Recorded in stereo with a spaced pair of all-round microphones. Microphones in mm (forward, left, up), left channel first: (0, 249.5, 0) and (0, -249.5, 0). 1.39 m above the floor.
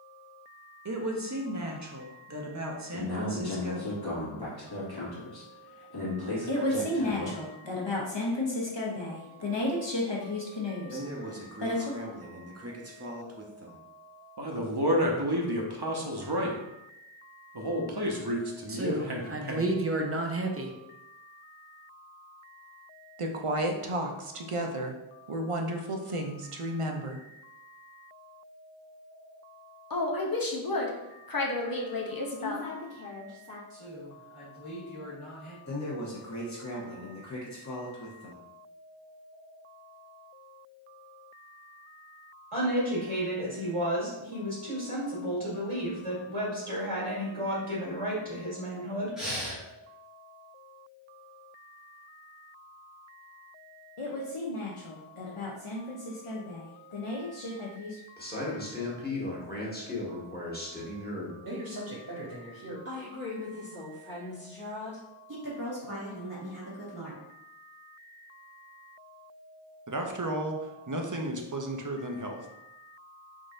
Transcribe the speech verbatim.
It would seem natural that about And San now the generals Francisco. are gone back to their counters, and in place of It would seem projectile, natural that about San Francisco Bay the natives should have used Then canoes, there was a but great according scrambling, and the crickets frolicked with them. By the Lord, I believe the apostle's right. The whole place reeks to me So, of happy I panic. believe you are not happy. Their quiet talks together were wonderful things to remember. Oh, I wish you would, cried the relieved Lady Isabel. Inside the carriage sat. So, I believe you are not happy. Then there was a great scrambling, and the crickets frolicked with them. Uneducated as he was, he was too sensible to believe that Webster had any God-given right to his manhood. It would seem natural that about San Francisco Bay the natives should have used. The sight of a stampede on a grand scale requires steady nerve. Know your subject better than your hero. I agree with this old friend, Mister Gerard. Keep the girls quiet and let me have a good lark. But after all, nothing is pleasanter than health.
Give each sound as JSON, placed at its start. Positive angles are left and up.
{"t": 0.8, "sound": "a woman speaking", "side_deg": -35, "distance_m": 0.7}
{"t": 2.9, "sound": "a man speaking", "side_deg": 45, "distance_m": 1.9}
{"t": 6.5, "sound": "a woman speaking", "side_deg": 60, "distance_m": 1.0}
{"t": 10.9, "sound": "a man speaking", "side_deg": -30, "distance_m": 0.6}
{"t": 14.4, "sound": "a man speaking", "side_deg": -50, "distance_m": 0.7}
{"t": 18.7, "sound": "a man speaking", "side_deg": -30, "distance_m": 0.5}
{"t": 23.2, "sound": "a woman speaking", "side_deg": -85, "distance_m": 0.6}
{"t": 29.9, "sound": "a woman speaking", "side_deg": 45, "distance_m": 0.7}
{"t": 32.4, "sound": "a woman speaking", "side_deg": 50, "distance_m": 2.0}
{"t": 33.7, "sound": "a man speaking", "side_deg": 75, "distance_m": 1.4}
{"t": 35.7, "sound": "a man speaking", "side_deg": 35, "distance_m": 0.8}
{"t": 42.5, "sound": "a woman speaking", "side_deg": -75, "distance_m": 1.7}
{"t": 49.2, "sound": "breathing", "side_deg": 0, "distance_m": 1.7}
{"t": 54.0, "sound": "a woman speaking", "side_deg": 85, "distance_m": 0.7}
{"t": 58.2, "sound": "a man speaking", "side_deg": 20, "distance_m": 1.1}
{"t": 61.4, "sound": "a man speaking", "side_deg": -50, "distance_m": 1.0}
{"t": 62.9, "sound": "a woman speaking", "side_deg": 20, "distance_m": 2.0}
{"t": 65.3, "sound": "a woman speaking", "side_deg": -40, "distance_m": 1.8}
{"t": 69.9, "sound": "a man speaking", "side_deg": -40, "distance_m": 0.5}